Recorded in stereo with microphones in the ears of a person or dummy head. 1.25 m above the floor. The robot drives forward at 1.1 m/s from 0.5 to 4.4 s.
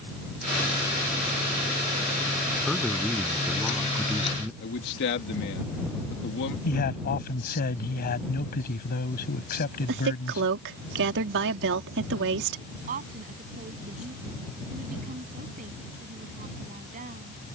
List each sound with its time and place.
2.7 s a man speaking: centre (ahead or behind)
4.6 s a man speaking: 60° left (ahead or behind)
6.7 s a man speaking: 55° left (ahead or behind)
9.9 s a woman speaking: 65° right (ahead or behind)
12.9 s a woman speaking: 40° right (ahead or behind)